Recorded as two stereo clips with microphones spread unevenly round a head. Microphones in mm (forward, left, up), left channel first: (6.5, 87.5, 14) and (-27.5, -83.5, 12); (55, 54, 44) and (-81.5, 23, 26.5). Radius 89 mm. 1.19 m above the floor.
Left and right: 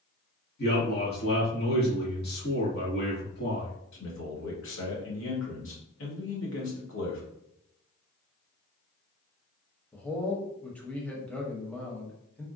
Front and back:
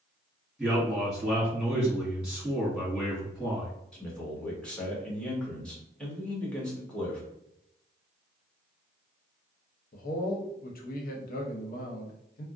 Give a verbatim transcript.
The outlaws laughed noisily and swore by way of reply. Smith Oldwick sat in the entrance and leaned against the cliff. The hole which we had dug in the mound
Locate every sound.
0.6 s a man speaking: 105° left, 1.8 m
3.9 s a man speaking: 95° left, 1.4 m
9.9 s a man speaking: 5° right, 0.7 m